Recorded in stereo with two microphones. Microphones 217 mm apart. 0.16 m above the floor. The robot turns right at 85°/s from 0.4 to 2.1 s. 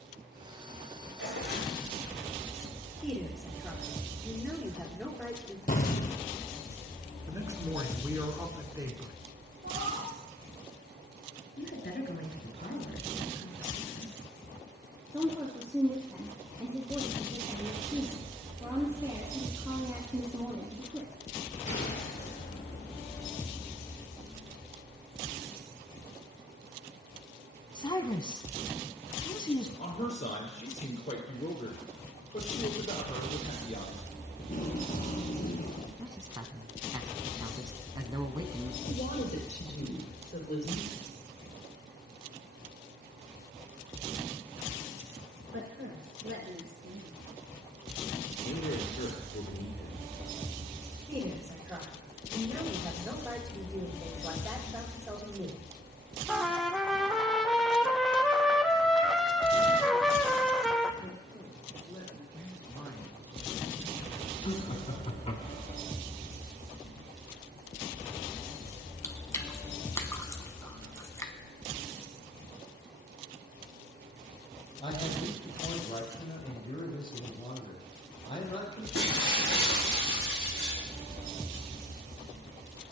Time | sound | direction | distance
1.2 | tearing paper | 100° right | 6.5 m
3.0 | a woman speaking | 5° right (ahead or behind) | 4 m
5.7 | an explosion | 45° left (ahead or behind) | 1.4 m
7.3 | a man speaking | 15° right (ahead or behind) | 2.5 m
9.6 | a cat meowing | 70° right (ahead or behind) | 2.5 m
11.6 | a woman speaking | 60° left (ahead or behind) | 3 m
15.1 | a woman speaking | 15° right (ahead or behind) | 3 m
21.6 | a gunshot | 35° left (ahead or behind) | 3.5 m
27.8 | a woman speaking | 25° left (ahead or behind) | 1.1 m
29.8 | a man speaking | 35° left (ahead or behind) | 4 m
34.4 | tape being pulled | 45° left (ahead or behind) | 1.5 m
36.0 | a man speaking | 20° right (ahead or behind) | 1.1 m
38.8 | a woman speaking | 55° left (ahead or behind) | 6 m
45.5 | a woman speaking | 80° right | 7 m
48.4 | a man speaking | 60° left (ahead or behind) | 3.5 m
51.1 | a woman speaking | 15° right (ahead or behind) | 5.5 m
56.3 | a trumpet | centre (ahead or behind) | 1.1 m
61.0 | a woman speaking | 10° left (ahead or behind) | 3 m
62.3 | a man speaking | 10° left (ahead or behind) | 1.9 m
64.4 | laughter | 30° left (ahead or behind) | 1.9 m
69.0 | chewing | 15° left (ahead or behind) | 1.2 m
74.8 | a man speaking | 25° left (ahead or behind) | 6 m
79.0 | breaking glass | 75° right (ahead or behind) | 5.5 m